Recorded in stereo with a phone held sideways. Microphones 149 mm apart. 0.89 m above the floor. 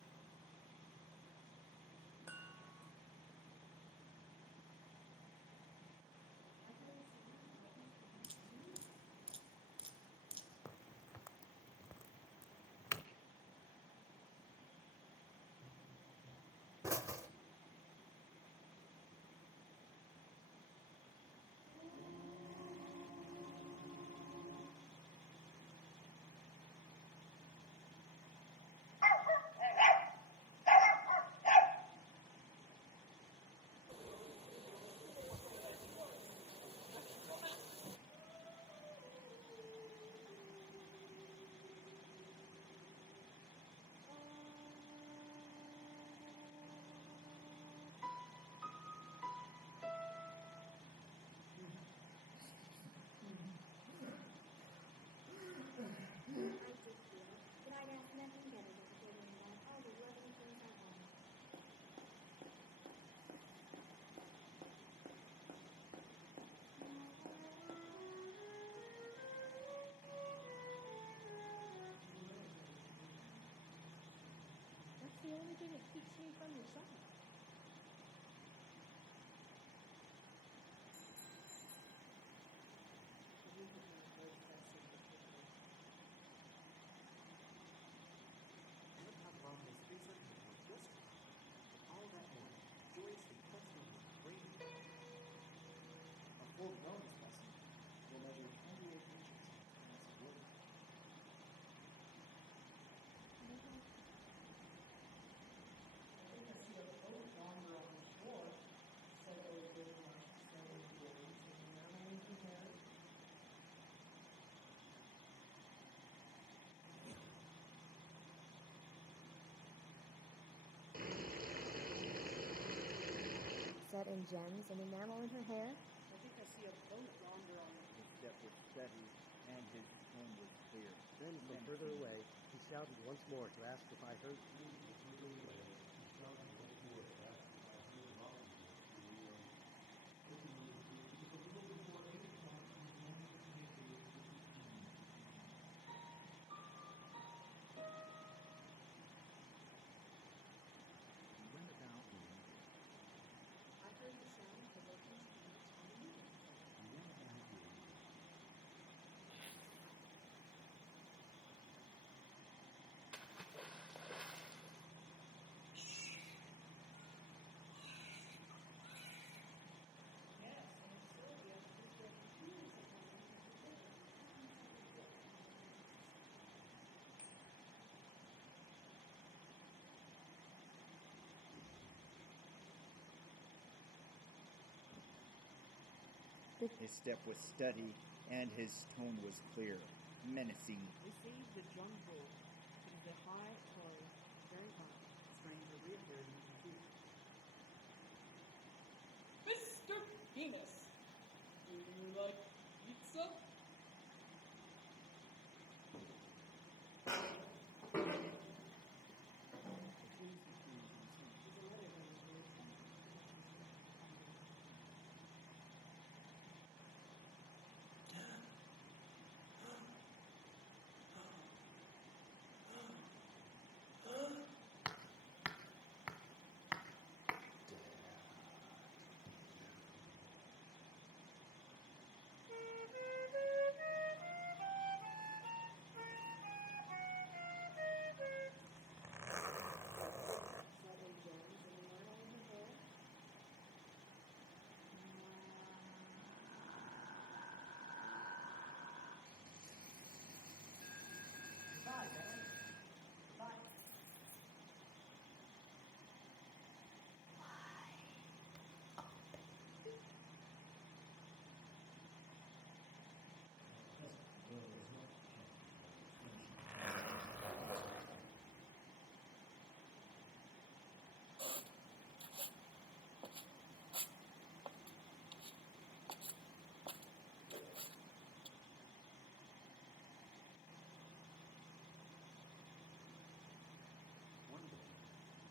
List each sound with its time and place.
2.3 s a chime: 15° right (ahead or behind), 0.5 m
6.6 s a woman speaking: 50° right (ahead or behind), 8 m
8.2 s dripping: 35° right (ahead or behind), 2 m
10.7 s a crack: 20° left (ahead or behind), 0.6 m
15.6 s a pop: 20° right (ahead or behind), 0.8 m
21.7 s singing: 70° right (ahead or behind), 3 m
29.0 s a dog barking: 55° left (ahead or behind), 0.7 m
33.9 s frying: 40° right (ahead or behind), 0.8 m
38.1 s singing: 20° right (ahead or behind), 9 m
44.0 s a trumpet: 40° right (ahead or behind), 0.7 m
48.0 s a piano: 5° right (ahead or behind), 0.5 m
51.6 s crying: 75° right (ahead or behind), 5.5 m
56.6 s a woman speaking: 65° right (ahead or behind), 2.5 m
61.5 s dripping: 65° right (ahead or behind), 1.8 m
66.8 s a flute: 70° right (ahead or behind), 8 m
72.0 s a woman speaking: 45° right (ahead or behind), 9 m
75.0 s a woman speaking: centre (ahead or behind), 1.4 m
80.9 s a bicycle bell: 65° right (ahead or behind), 4 m
83.5 s a woman speaking: 55° right (ahead or behind), 3 m
89.0 s a man speaking: 20° left (ahead or behind), 3.5 m
94.6 s a piano: 5° right (ahead or behind), 5 m
96.4 s a man speaking: 50° left (ahead or behind), 2.5 m
103.2 s a child speaking: 50° left (ahead or behind), 1.0 m
106.2 s a woman speaking: 40° right (ahead or behind), 6.5 m
110.4 s a woman speaking: 15° left (ahead or behind), 5 m
116.9 s a whoosh: 50° right (ahead or behind), 4.5 m
120.9 s boiling: 85° right, 2 m
123.8 s a woman speaking: 25° right (ahead or behind), 0.6 m
126.1 s a woman speaking: 60° right (ahead or behind), 1.7 m
128.0 s a man speaking: 10° left (ahead or behind), 0.6 m
131.2 s a man speaking: 25° left (ahead or behind), 0.6 m
134.5 s a man speaking: 40° right (ahead or behind), 5.5 m
141.1 s a man speaking: 35° right (ahead or behind), 5.5 m
145.9 s a piano: 40° right (ahead or behind), 2 m
151.4 s a man speaking: 20° left (ahead or behind), 1.0 m
153.8 s a woman speaking: 25° right (ahead or behind), 3.5 m
156.8 s a man speaking: 70° right (ahead or behind), 1.6 m
159.3 s a zipper: 10° right (ahead or behind), 4.5 m
163.1 s a splash: 5° right (ahead or behind), 1.7 m
165.7 s a baby crying: 40° left (ahead or behind), 5 m
170.3 s a woman speaking: 55° right (ahead or behind), 4.5 m
172.3 s a woman speaking: 40° right (ahead or behind), 7 m
177.2 s a bicycle bell: 65° right (ahead or behind), 6.5 m
181.5 s a pop: 25° left (ahead or behind), 6 m
184.9 s typing on a keyboard: 20° left (ahead or behind), 0.6 m
186.8 s a man speaking: 65° right (ahead or behind), 0.6 m
191.0 s a woman speaking: 55° left (ahead or behind), 0.9 m
195.3 s a man speaking: 15° right (ahead or behind), 3 m
199.5 s a shout: 40° left (ahead or behind), 1.5 m
205.9 s footsteps: 25° left (ahead or behind), 5 m; by 209.9 s centre (ahead or behind), 5 m
210.0 s a man speaking: 60° right (ahead or behind), 1.4 m
211.4 s a woman speaking: 45° left (ahead or behind), 3 m
218.1 s a gasp: 45° right (ahead or behind), 3.5 m
224.8 s hammering: 10° right (ahead or behind), 1.7 m
227.7 s whispering: 25° right (ahead or behind), 4 m
232.5 s a flute: 70° right (ahead or behind), 0.9 m
238.6 s a zipper: 15° right (ahead or behind), 1.1 m
240.7 s a woman speaking: 35° right (ahead or behind), 3 m
244.9 s frying: 80° right, 3 m
249.2 s a dropped coin: 80° right, 6 m
251.7 s a man speaking: 25° right (ahead or behind), 6 m
253.6 s keys jangling: 15° left (ahead or behind), 2.5 m
257.3 s whispering: centre (ahead or behind), 2.0 m
259.9 s a cowbell: 70° left (ahead or behind), 0.6 m
263.6 s a man speaking: 65° right (ahead or behind), 9.5 m
266.2 s a zipper: 10° right (ahead or behind), 5 m
271.4 s a squeak: 35° right (ahead or behind), 0.5 m
277.5 s a whoosh: 55° left (ahead or behind), 5 m
284.5 s a man speaking: 30° right (ahead or behind), 2.5 m